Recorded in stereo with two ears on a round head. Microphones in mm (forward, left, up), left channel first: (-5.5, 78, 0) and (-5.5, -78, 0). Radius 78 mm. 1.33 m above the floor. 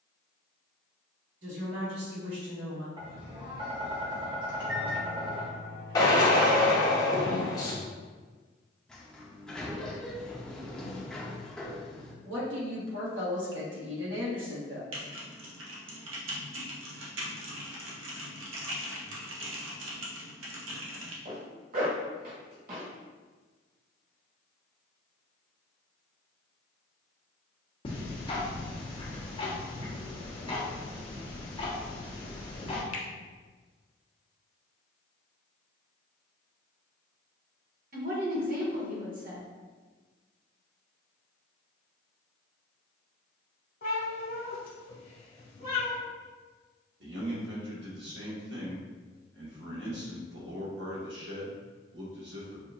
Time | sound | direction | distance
1.4 | a woman speaking | 75° right (ahead or behind) | 1.9 m
3.0 | tapping | 30° right (ahead or behind) | 1.2 m
4.5 | a microwave | 70° right (ahead or behind) | 1.1 m
6.0 | a drill | 25° left (ahead or behind) | 1.1 m
8.9 | a sliding door | 5° left (ahead or behind) | 0.6 m
12.2 | a woman speaking | 75° right (ahead or behind) | 1.6 m
14.9 | typing on a keyboard | 85° right | 0.9 m
21.2 | a zipper | 50° right (ahead or behind) | 1.6 m
27.9 | ticking | 30° left (ahead or behind) | 1.2 m
32.9 | a finger snap | 45° left (ahead or behind) | 0.7 m
37.9 | a woman speaking | 55° right (ahead or behind) | 1.4 m
43.8 | a cat meowing | 45° left (ahead or behind) | 1.5 m
47.0 | a man speaking | 75° right (ahead or behind) | 1.5 m